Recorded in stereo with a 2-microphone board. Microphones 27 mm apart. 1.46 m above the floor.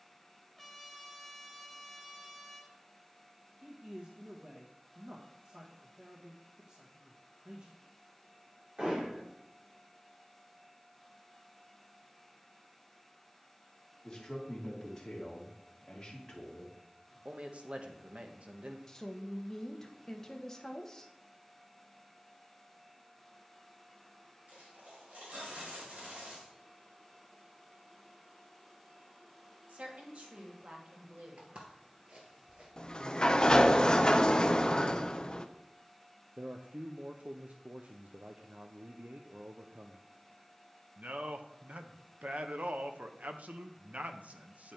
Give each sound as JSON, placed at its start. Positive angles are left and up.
{"t": 0.6, "sound": "a trumpet", "side_deg": 5, "distance_m": 1.7}
{"t": 3.6, "sound": "a man speaking", "side_deg": -45, "distance_m": 1.3}
{"t": 8.8, "sound": "hammering", "side_deg": -40, "distance_m": 4.0}
{"t": 14.0, "sound": "a man speaking", "side_deg": 20, "distance_m": 2.5}
{"t": 17.2, "sound": "a man speaking", "side_deg": -50, "distance_m": 1.1}
{"t": 18.9, "sound": "a woman speaking", "side_deg": 15, "distance_m": 1.0}
{"t": 24.5, "sound": "a dropped coin", "side_deg": -60, "distance_m": 3.5}
{"t": 29.7, "sound": "a woman speaking", "side_deg": -55, "distance_m": 2.0}
{"t": 31.4, "sound": "footsteps", "side_deg": -40, "distance_m": 1.9}
{"t": 32.8, "sound": "a sliding door", "side_deg": 30, "distance_m": 0.6}
{"t": 36.4, "sound": "a man speaking", "side_deg": -60, "distance_m": 0.6}
{"t": 41.0, "sound": "a man speaking", "side_deg": -65, "distance_m": 0.8}